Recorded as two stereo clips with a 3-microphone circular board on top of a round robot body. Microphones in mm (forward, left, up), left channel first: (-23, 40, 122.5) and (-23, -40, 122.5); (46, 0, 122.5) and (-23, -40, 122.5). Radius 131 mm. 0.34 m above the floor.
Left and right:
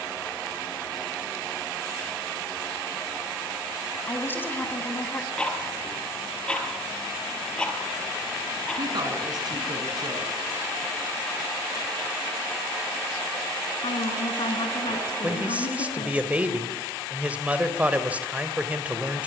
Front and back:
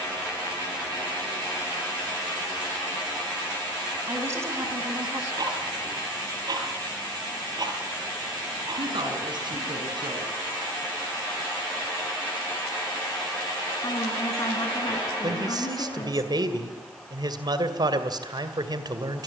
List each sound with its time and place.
4.1 s a woman speaking: 155° left, 4 m
5.4 s ticking: 170° left, 2.5 m
8.8 s a woman speaking: 125° right, 4.5 m
13.8 s a woman speaking: 75° left, 4.5 m
15.2 s a man speaking: 160° right, 2.5 m